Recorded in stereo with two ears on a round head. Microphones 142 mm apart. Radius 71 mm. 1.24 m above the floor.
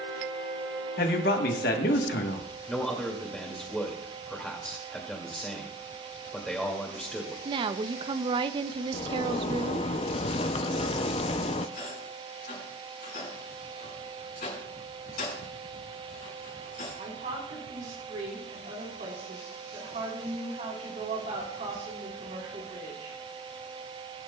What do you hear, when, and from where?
1.0 s a man speaking: 60° left (ahead or behind), 1.2 m
2.7 s a man speaking: 5° left (ahead or behind), 2 m
7.5 s a woman speaking: 30° right (ahead or behind), 0.5 m
8.9 s a zipper: 35° left (ahead or behind), 0.5 m
11.8 s a rattle: 60° left (ahead or behind), 5.5 m
17.0 s a woman speaking: 45° right (ahead or behind), 3.5 m